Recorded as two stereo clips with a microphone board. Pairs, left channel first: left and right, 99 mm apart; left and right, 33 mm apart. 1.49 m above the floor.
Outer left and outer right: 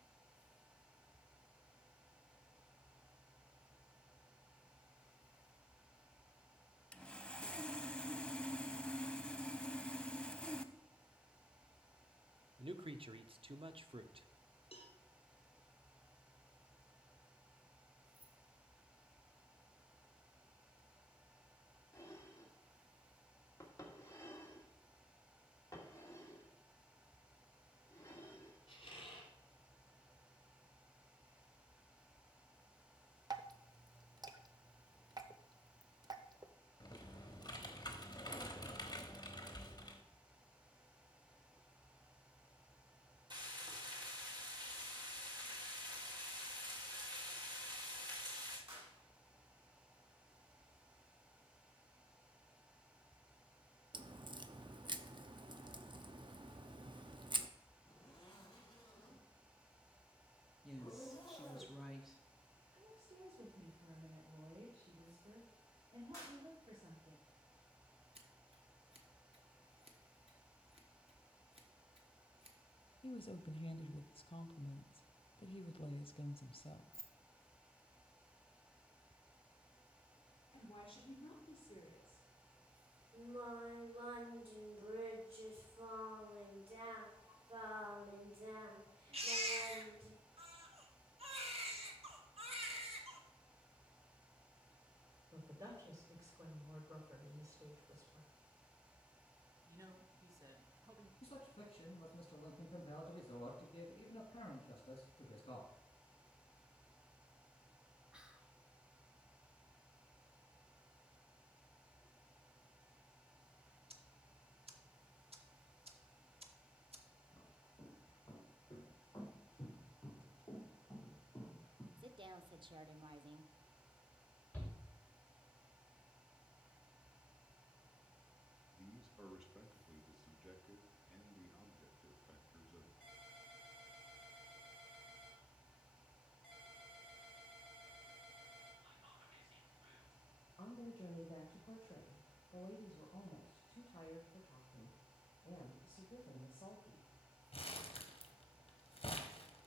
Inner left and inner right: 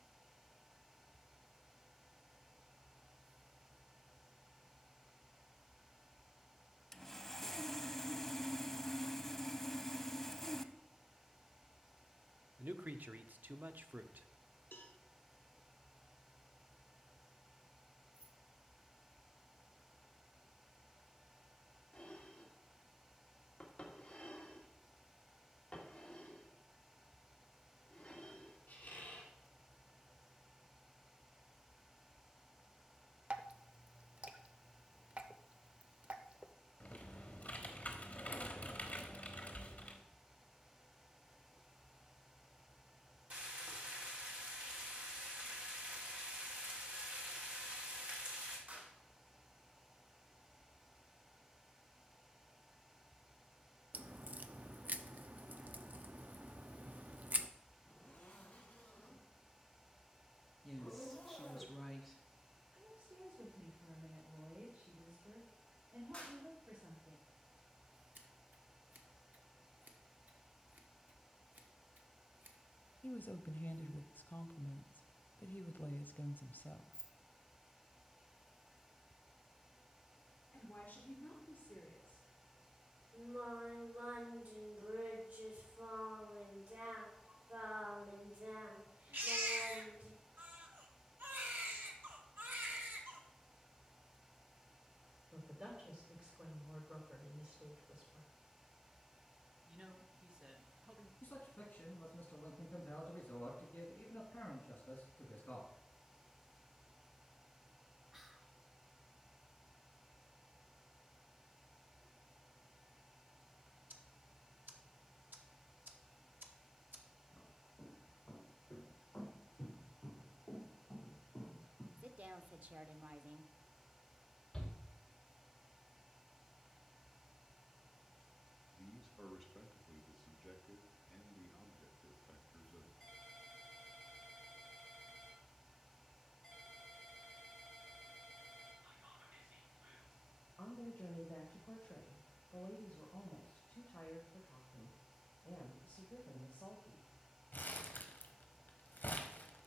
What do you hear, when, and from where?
6.9 s sawing: 10° left (ahead or behind), 0.5 m
12.6 s a man speaking: 65° right (ahead or behind), 0.7 m
14.7 s a cowbell: 75° left (ahead or behind), 1.3 m
18.1 s keys jangling: 60° right (ahead or behind), 1.6 m
21.9 s dishes clattering: 35° left (ahead or behind), 1.5 m
28.7 s a squeak: 70° left (ahead or behind), 3 m
33.3 s dripping: 45° right (ahead or behind), 0.7 m
36.8 s typing on a keyboard: 45° left (ahead or behind), 1.2 m
43.3 s frying: 50° right (ahead or behind), 3 m
48.7 s a clap: 80° right, 4 m
53.9 s a crack: 55° right (ahead or behind), 0.5 m
57.9 s a zipper: 50° left (ahead or behind), 4 m
60.6 s a woman speaking: centre (ahead or behind), 1.3 m
62.7 s a woman speaking: 70° right (ahead or behind), 2.0 m
66.1 s a clap: 35° left (ahead or behind), 4.5 m
68.2 s scissors: 80° right, 1.3 m
73.0 s a woman speaking: 70° left (ahead or behind), 0.7 m
76.9 s keys jangling: 30° right (ahead or behind), 0.6 m
80.5 s a woman speaking: 65° left (ahead or behind), 3.5 m
83.1 s singing: 80° right, 4 m
89.1 s a baby crying: 80° right, 1.5 m
95.3 s a woman speaking: 35° right (ahead or behind), 3 m
99.7 s a man speaking: 30° right (ahead or behind), 1.3 m
101.2 s a man speaking: 70° left (ahead or behind), 2.5 m
108.1 s whispering: 10° right (ahead or behind), 1.0 m
113.9 s ticking: 85° right, 1.0 m
117.3 s footsteps: 45° left (ahead or behind), 3.5 m; by 121.9 s 10° left (ahead or behind), 2.5 m
122.0 s a woman speaking: 55° right (ahead or behind), 0.7 m
124.5 s a shout: 20° left (ahead or behind), 4 m
128.7 s a man speaking: 5° right (ahead or behind), 1.4 m
133.0 s a ringtone: 10° left (ahead or behind), 4 m
138.8 s whispering: 70° right (ahead or behind), 3 m
140.6 s a woman speaking: 60° left (ahead or behind), 1.5 m
147.5 s crumpling: 75° left (ahead or behind), 1.2 m